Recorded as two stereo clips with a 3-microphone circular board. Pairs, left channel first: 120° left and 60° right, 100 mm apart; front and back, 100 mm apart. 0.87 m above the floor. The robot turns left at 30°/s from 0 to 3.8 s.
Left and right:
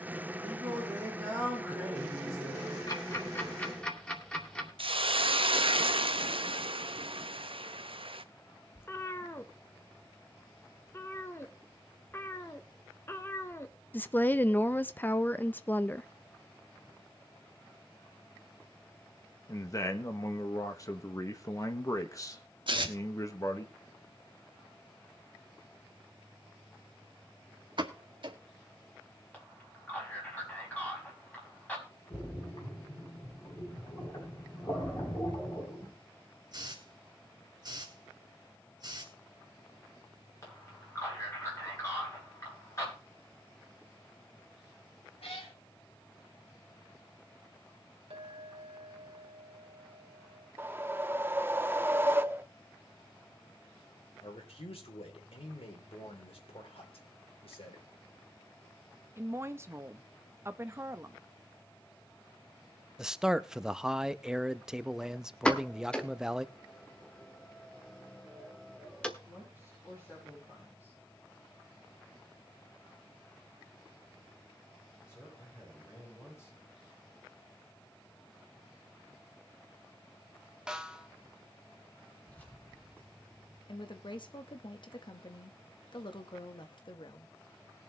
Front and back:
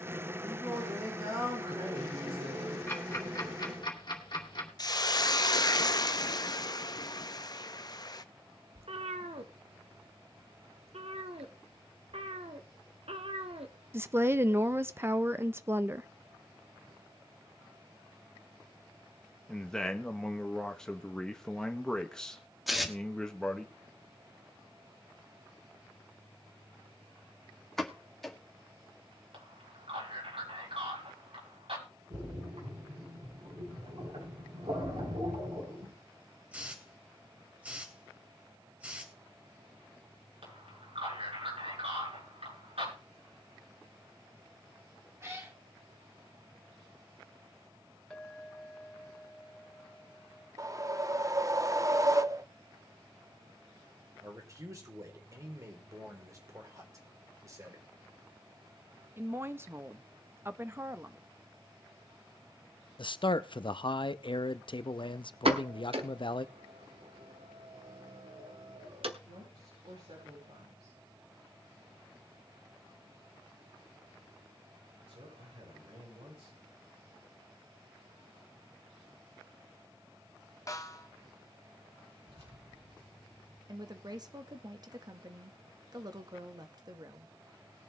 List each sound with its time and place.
0.4 s singing: 95° right, 7 m; by 2.8 s 165° right, 7 m
2.9 s ticking: 70° left, 2.5 m; by 4.7 s 40° left, 2.5 m
4.8 s a hiss: 45° right, 0.6 m
8.8 s a cat meowing: 175° right, 1.0 m
13.9 s a woman speaking: 160° left, 0.5 m
19.5 s a man speaking: 80° left, 1.2 m
22.7 s tearing paper: 90° right, 1.4 m
27.8 s a pop: 85° right, 1.9 m
29.3 s a man speaking: 165° right, 5.5 m
32.1 s a splash: 170° left, 7 m
36.5 s a hiss: 105° right, 2 m
40.4 s a man speaking: straight behind, 9.5 m
45.2 s a cat meowing: 120° left, 3.5 m
48.1 s a clink: 80° right, 3 m
50.6 s a whoosh: 125° right, 0.5 m
54.2 s a man speaking: 125° left, 3 m
59.2 s a woman speaking: 115° right, 0.7 m
63.0 s a man speaking: 25° left, 0.6 m
65.5 s a pop: 160° right, 1.2 m
69.3 s a woman speaking: straight behind, 6 m
75.1 s a man speaking: straight behind, 8.5 m
80.7 s a snare drum: 15° left, 0.9 m
82.3 s keys jangling: 165° right, 5.5 m
83.7 s a woman speaking: 145° left, 1.1 m